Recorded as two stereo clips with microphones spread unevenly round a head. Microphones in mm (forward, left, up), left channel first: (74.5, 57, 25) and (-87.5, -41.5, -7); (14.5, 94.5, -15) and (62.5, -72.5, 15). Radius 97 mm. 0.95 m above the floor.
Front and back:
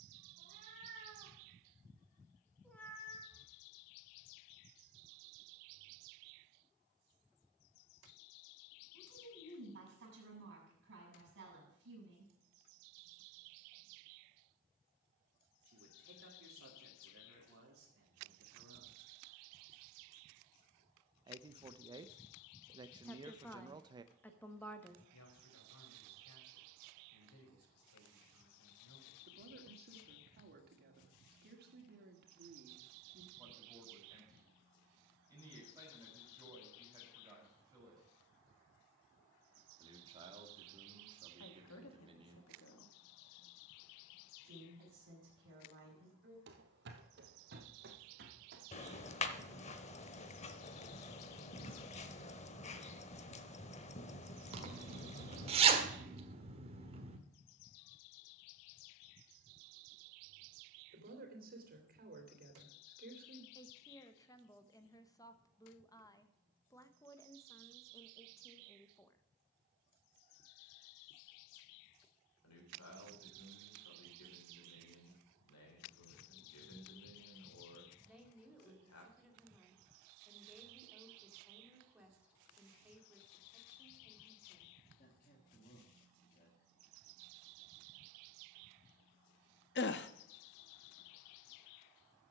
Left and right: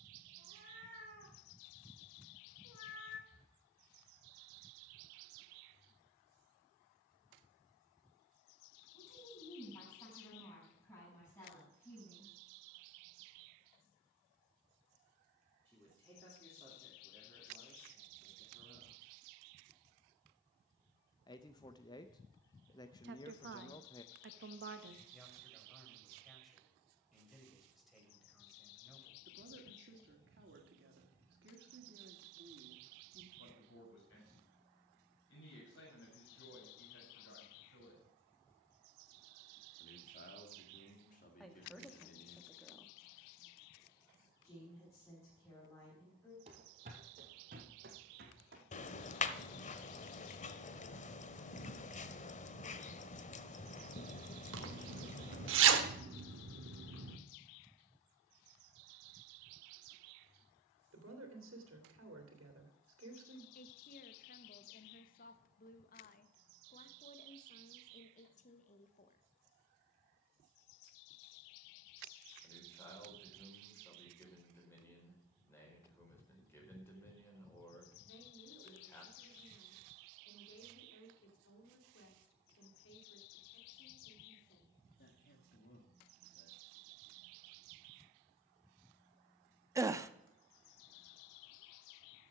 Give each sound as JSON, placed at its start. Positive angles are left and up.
{"t": 0.4, "sound": "a cat meowing", "azimuth_deg": 160, "distance_m": 4.0}
{"t": 3.3, "sound": "breathing", "azimuth_deg": -95, "distance_m": 2.5}
{"t": 8.9, "sound": "a woman speaking", "azimuth_deg": 180, "distance_m": 6.5}
{"t": 15.7, "sound": "a man speaking", "azimuth_deg": -175, "distance_m": 3.0}
{"t": 21.3, "sound": "a man speaking", "azimuth_deg": 160, "distance_m": 0.6}
{"t": 23.0, "sound": "a woman speaking", "azimuth_deg": -55, "distance_m": 1.3}
{"t": 25.1, "sound": "a man speaking", "azimuth_deg": 15, "distance_m": 5.0}
{"t": 29.2, "sound": "a woman speaking", "azimuth_deg": -115, "distance_m": 2.5}
{"t": 33.4, "sound": "a man speaking", "azimuth_deg": 140, "distance_m": 7.0}
{"t": 39.8, "sound": "a man speaking", "azimuth_deg": 150, "distance_m": 2.5}
{"t": 41.4, "sound": "a woman speaking", "azimuth_deg": 20, "distance_m": 2.0}
{"t": 44.4, "sound": "a woman speaking", "azimuth_deg": -175, "distance_m": 5.5}
{"t": 46.5, "sound": "running footsteps", "azimuth_deg": -120, "distance_m": 1.5}
{"t": 48.7, "sound": "ticking", "azimuth_deg": 60, "distance_m": 0.9}
{"t": 54.5, "sound": "a zipper", "azimuth_deg": -85, "distance_m": 1.4}
{"t": 60.9, "sound": "a woman speaking", "azimuth_deg": -105, "distance_m": 2.5}
{"t": 63.5, "sound": "a woman speaking", "azimuth_deg": 105, "distance_m": 1.1}
{"t": 66.7, "sound": "a woman speaking", "azimuth_deg": 110, "distance_m": 1.0}
{"t": 72.4, "sound": "a man speaking", "azimuth_deg": 30, "distance_m": 4.5}
{"t": 78.0, "sound": "a woman speaking", "azimuth_deg": 130, "distance_m": 3.0}
{"t": 85.0, "sound": "a man speaking", "azimuth_deg": 80, "distance_m": 2.0}
{"t": 89.8, "sound": "a gasp", "azimuth_deg": -5, "distance_m": 0.7}